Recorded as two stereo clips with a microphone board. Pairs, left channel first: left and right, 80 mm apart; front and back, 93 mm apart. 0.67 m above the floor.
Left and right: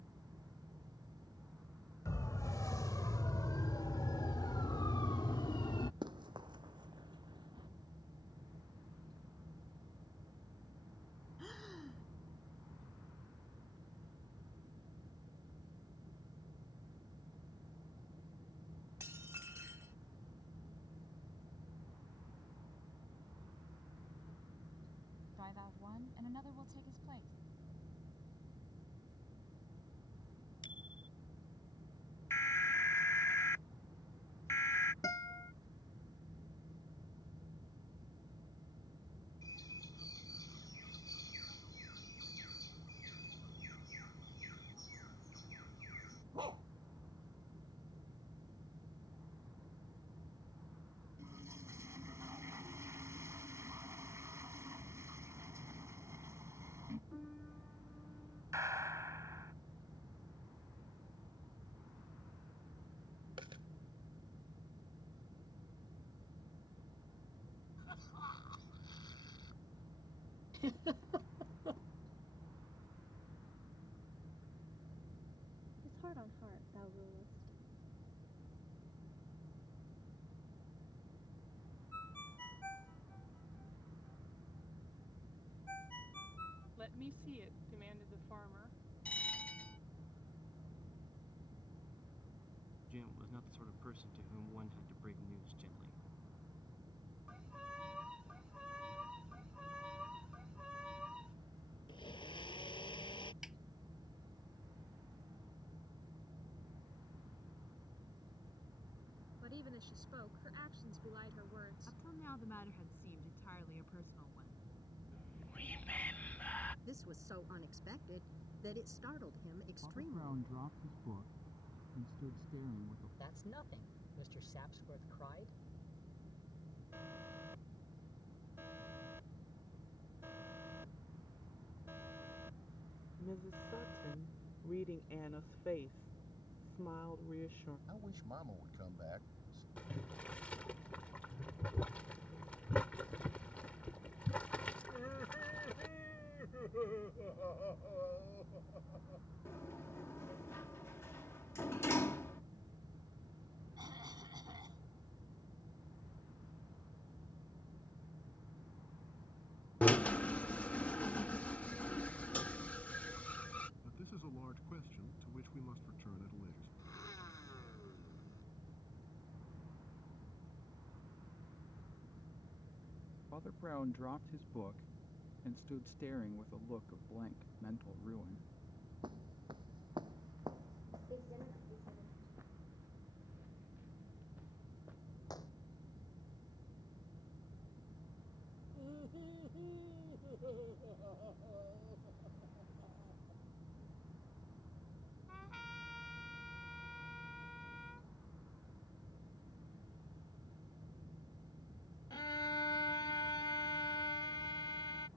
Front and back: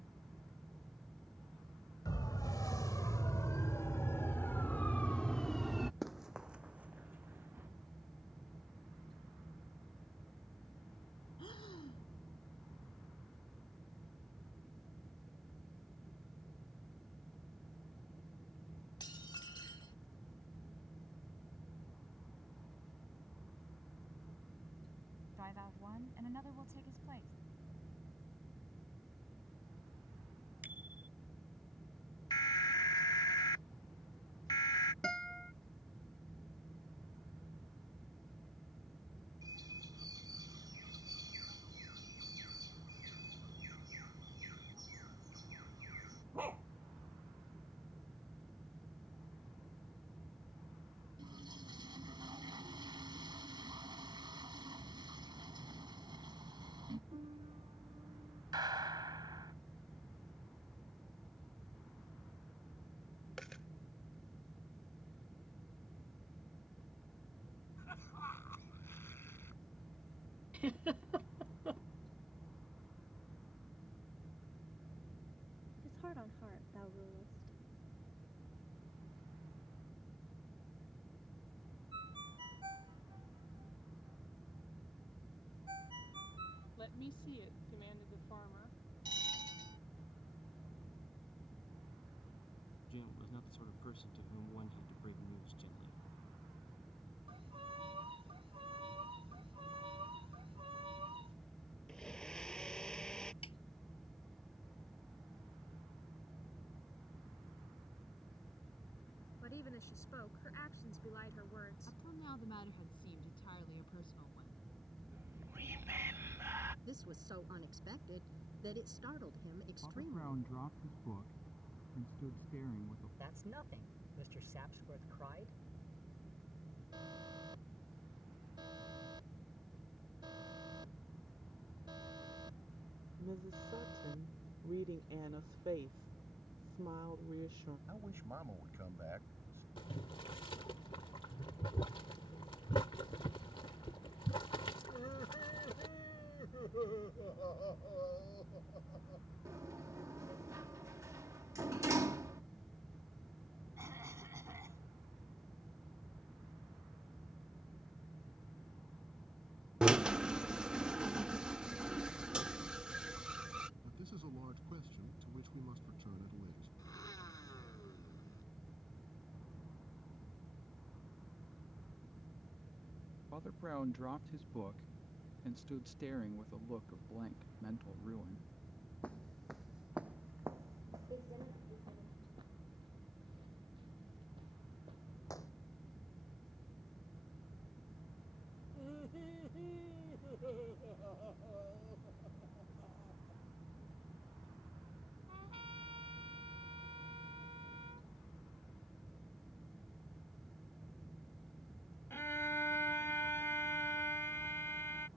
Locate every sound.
2.0 s a siren: 45° left; by 5.9 s 95° left
6.0 s running footsteps: 90° right; by 7.7 s 115° right
11.4 s breathing: 5° left
19.0 s dishes clattering: 35° right
25.4 s a woman speaking: 120° right
30.6 s a bicycle bell: 110° left
32.3 s an alarm: 35° left
35.0 s a guitar: 80° left
39.4 s a bird: 130° left
46.3 s a dog barking: 110° right
51.2 s a toilet flushing: 145° right
57.1 s a piano: straight behind
58.5 s a gunshot: 140° right
63.4 s a dropped coin: 85° right
67.8 s a cough: 65° left
70.5 s a giggle: 110° right
75.8 s a woman speaking: 95° right
81.9 s a ringtone: 155° left
86.8 s a woman speaking: 20° right
89.0 s a bell: 160° left
92.9 s a man speaking: 15° right
97.3 s a violin: 170° right
101.9 s a blender: 80° left
103.4 s a snare drum: 5° right
109.4 s a woman speaking: 60° right
111.9 s a woman speaking: 30° left
115.1 s whispering: 145° left
116.8 s a woman speaking: 135° right
119.8 s a man speaking: 70° right
123.2 s a man speaking: 120° left
126.9 s an alarm: 150° right
133.2 s a woman speaking: 150° left
137.9 s a man speaking: 120° right
139.8 s boiling: 15° left
144.9 s laughter: 25° left
149.4 s a sliding door: 135° left
153.8 s a cough: 120° right
159.8 s a drill: 120° left
163.8 s a man speaking: 155° left
166.8 s a blender: 45° left
173.3 s a man speaking: 90° left
179.0 s footsteps: 75° right; by 185.0 s 160° right
185.3 s a gunshot: 50° left
188.7 s laughter: 95° right
195.3 s a trumpet: straight behind
202.1 s a violin: 60° left